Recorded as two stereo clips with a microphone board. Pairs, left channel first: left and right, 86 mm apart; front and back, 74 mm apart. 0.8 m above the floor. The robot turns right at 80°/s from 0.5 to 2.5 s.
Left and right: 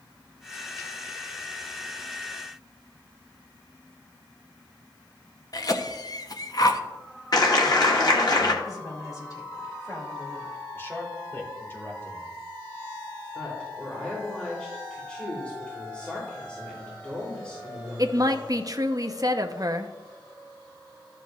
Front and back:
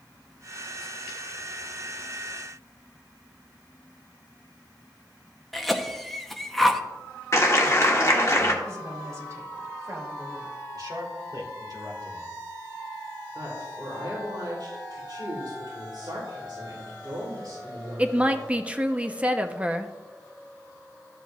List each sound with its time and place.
5.5 s a cough: 85° left, 0.9 m
7.3 s a clap: 50° left, 1.3 m
8.6 s a woman speaking: 135° left, 3 m
10.7 s a man speaking: 155° left, 2 m
13.3 s a woman speaking: 165° left, 3.5 m
18.0 s a woman speaking: 110° right, 0.6 m